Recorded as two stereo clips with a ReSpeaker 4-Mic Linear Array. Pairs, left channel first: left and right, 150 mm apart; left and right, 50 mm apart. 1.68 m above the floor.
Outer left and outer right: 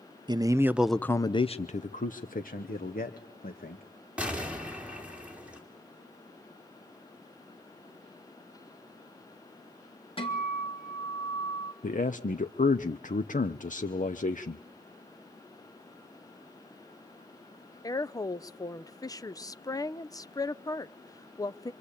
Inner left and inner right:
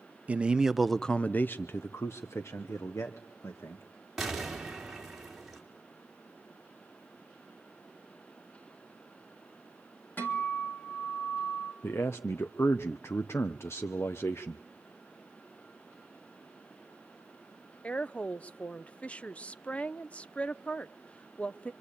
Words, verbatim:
In amiable accommodation to the crucifixion it'll get, I think. They asked me to urge you to return to civilization. Air holes formed, fissures sprang and spread apart, while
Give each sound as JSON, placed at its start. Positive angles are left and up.
{"t": 0.3, "sound": "a man speaking", "side_deg": -30, "distance_m": 0.7}
{"t": 4.2, "sound": "an explosion", "side_deg": -10, "distance_m": 4.5}
{"t": 10.2, "sound": "a guitar", "side_deg": 35, "distance_m": 3.0}
{"t": 11.8, "sound": "a man speaking", "side_deg": 60, "distance_m": 0.7}
{"t": 17.8, "sound": "a woman speaking", "side_deg": 25, "distance_m": 0.6}